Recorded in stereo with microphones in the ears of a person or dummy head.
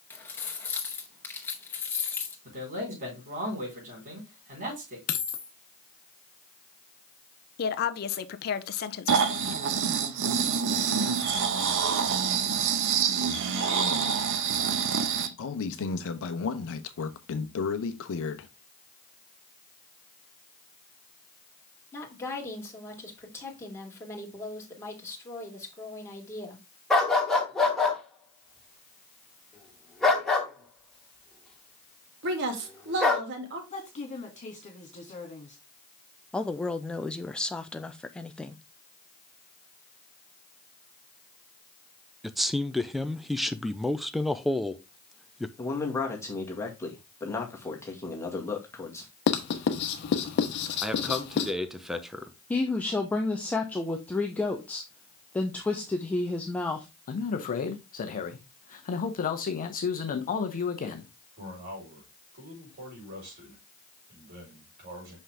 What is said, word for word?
With their legs bent the wrong way for jumping, and that's sticky. He had obviously prepared the sentence well. All these things have by one night's work been thoroughly cleared. Not guiding so much as protecting them from any blows that might destroy this growing idea. Bring us love, and oh, let's give him a taste of his deservings. All the world knows you are soft enough for anything. It seemed to him he should be most in a hole. If the woman brought it to me directly, but not before taking another look towards... I have come today to fetch her. He who shall bring the satchel with three goats. Then twisted he his mouth. I'm not afraid, said Harry, and I hope that I'll see Aunt Susan and all of you again. For an hour, the little party rested, and then Tarzan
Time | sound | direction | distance
0.1 | keys jangling | 10° left (ahead or behind) | 1.7 m
2.5 | a man speaking | 40° right (ahead or behind) | 4 m
5.1 | a dropped coin | 45° left (ahead or behind) | 1.0 m
7.6 | a woman speaking | 45° left (ahead or behind) | 0.7 m
9.1 | snoring | 60° right (ahead or behind) | 0.7 m
15.4 | a man speaking | 70° left (ahead or behind) | 1.0 m
21.9 | a woman speaking | 10° left (ahead or behind) | 2 m
26.9 | a dog barking | centre (ahead or behind) | 2 m
32.2 | a woman speaking | 65° right (ahead or behind) | 2.5 m
33.7 | a woman speaking | 45° left (ahead or behind) | 2.5 m
36.3 | a woman speaking | 10° left (ahead or behind) | 0.6 m
42.2 | a man speaking | centre (ahead or behind) | 0.5 m
45.6 | a man speaking | 20° left (ahead or behind) | 1.9 m
49.3 | writing | 55° left (ahead or behind) | 1.1 m
50.8 | a man speaking | 5° right (ahead or behind) | 0.7 m
52.5 | a woman speaking | 15° left (ahead or behind) | 0.7 m
57.1 | a man speaking | 50° left (ahead or behind) | 0.9 m
61.4 | a man speaking | 55° right (ahead or behind) | 4.5 m